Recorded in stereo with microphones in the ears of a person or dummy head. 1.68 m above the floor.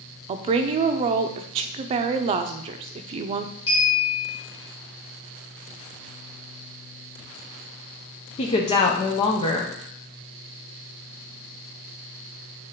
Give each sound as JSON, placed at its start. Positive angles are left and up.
{"t": 0.3, "sound": "a woman speaking", "side_deg": -35, "distance_m": 0.5}
{"t": 3.7, "sound": "a clink", "side_deg": 15, "distance_m": 1.7}
{"t": 8.4, "sound": "a woman speaking", "side_deg": 20, "distance_m": 0.7}